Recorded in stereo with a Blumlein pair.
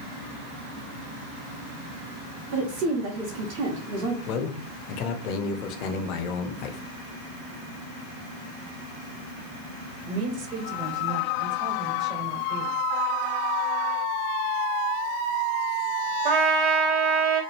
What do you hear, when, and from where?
2.5 s a woman speaking: 45° right, 0.9 m
4.3 s a man speaking: 40° left, 0.6 m
10.1 s a woman speaking: 40° right, 1.2 m
16.2 s a trumpet: 40° right, 1.2 m